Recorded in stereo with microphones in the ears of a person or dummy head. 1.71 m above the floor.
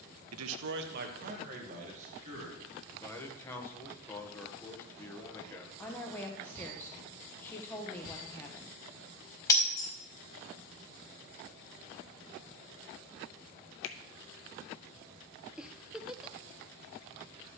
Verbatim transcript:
It destroys my primary right of security. Guided counsel would cause our court to be eradicated. On our way up the stairs, she told me what had happened.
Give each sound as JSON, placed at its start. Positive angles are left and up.
{"t": 0.3, "sound": "a man speaking", "side_deg": -80, "distance_m": 0.8}
{"t": 2.9, "sound": "a man speaking", "side_deg": 15, "distance_m": 1.4}
{"t": 5.8, "sound": "a woman speaking", "side_deg": 10, "distance_m": 0.9}
{"t": 9.5, "sound": "breaking glass", "side_deg": 15, "distance_m": 4.5}
{"t": 13.8, "sound": "a finger snap", "side_deg": 70, "distance_m": 0.8}
{"t": 15.6, "sound": "a giggle", "side_deg": -5, "distance_m": 0.6}